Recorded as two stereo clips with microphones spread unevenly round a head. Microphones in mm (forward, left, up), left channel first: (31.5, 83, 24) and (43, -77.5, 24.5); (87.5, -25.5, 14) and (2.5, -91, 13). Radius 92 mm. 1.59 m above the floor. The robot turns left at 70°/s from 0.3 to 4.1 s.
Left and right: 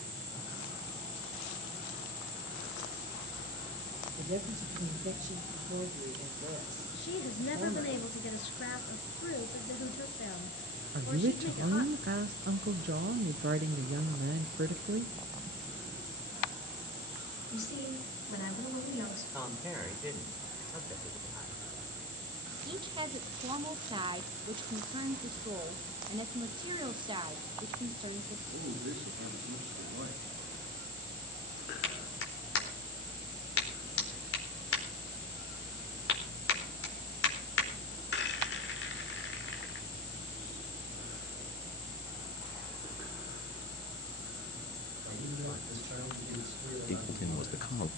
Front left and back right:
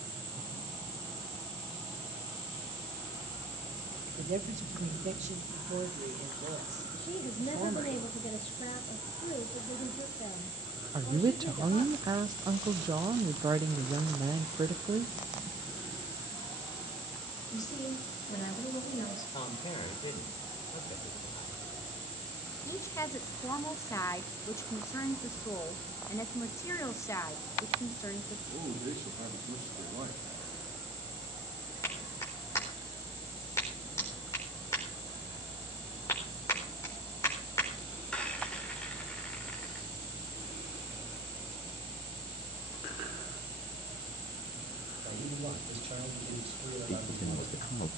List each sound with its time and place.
4.2 s a woman speaking: 140° right, 1.7 m
7.0 s a woman speaking: 90° left, 1.2 m
10.9 s a woman speaking: 100° right, 0.7 m
17.5 s a woman speaking: 90° left, 5 m
19.3 s a man speaking: straight ahead, 2.5 m
22.6 s a woman speaking: 25° right, 1.8 m
28.5 s a man speaking: 115° right, 3.5 m
31.8 s a clap: 115° left, 4 m
38.1 s a rattle: 120° left, 2 m
45.0 s a man speaking: 120° right, 7.5 m
46.9 s a man speaking: 65° left, 0.8 m